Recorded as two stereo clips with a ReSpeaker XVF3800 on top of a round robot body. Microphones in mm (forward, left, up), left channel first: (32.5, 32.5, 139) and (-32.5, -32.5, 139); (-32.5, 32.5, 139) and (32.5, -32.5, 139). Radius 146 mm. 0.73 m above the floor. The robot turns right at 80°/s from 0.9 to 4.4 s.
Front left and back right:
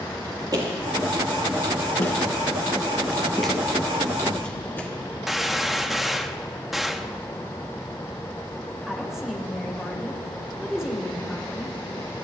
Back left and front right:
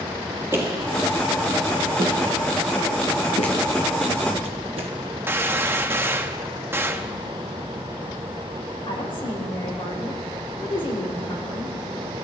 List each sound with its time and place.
0.5 s footsteps: 100° right, 5 m; by 4.9 s 25° right, 1.7 m
5.3 s a gunshot: 50° right, 1.0 m
8.9 s a woman speaking: 140° left, 3.5 m